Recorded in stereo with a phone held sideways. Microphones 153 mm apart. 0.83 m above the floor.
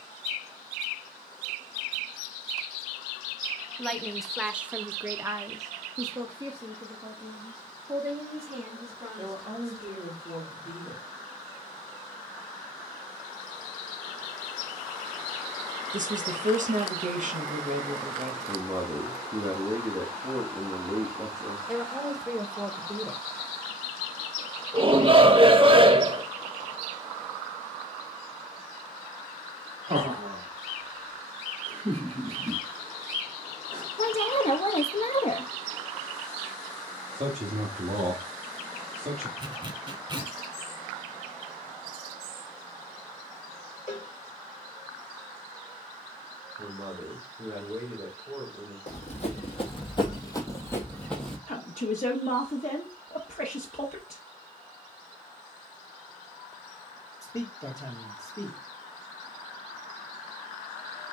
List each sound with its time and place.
3.8 s a woman speaking: 5° left (ahead or behind), 0.8 m; by 10.1 s 20° right (ahead or behind), 2.5 m
9.2 s a woman speaking: 30° right (ahead or behind), 2.5 m
15.9 s a woman speaking: 55° right (ahead or behind), 0.9 m
18.5 s a man speaking: 20° right (ahead or behind), 0.9 m
21.7 s a woman speaking: centre (ahead or behind), 0.7 m
24.7 s a shout: 35° right (ahead or behind), 0.5 m
29.9 s laughter: 40° right (ahead or behind), 1.8 m
34.0 s a woman speaking: 40° left (ahead or behind), 0.7 m
37.1 s a man speaking: 45° right (ahead or behind), 1.1 m
39.4 s a zipper: 30° right (ahead or behind), 0.6 m
43.9 s a cowbell: 50° left (ahead or behind), 1.6 m
46.6 s a man speaking: 25° right (ahead or behind), 3 m
48.9 s running footsteps: 50° left (ahead or behind), 1.6 m; by 51.4 s centre (ahead or behind), 1.3 m
51.5 s a woman speaking: 50° left (ahead or behind), 0.8 m
57.2 s a man speaking: 25° left (ahead or behind), 1.7 m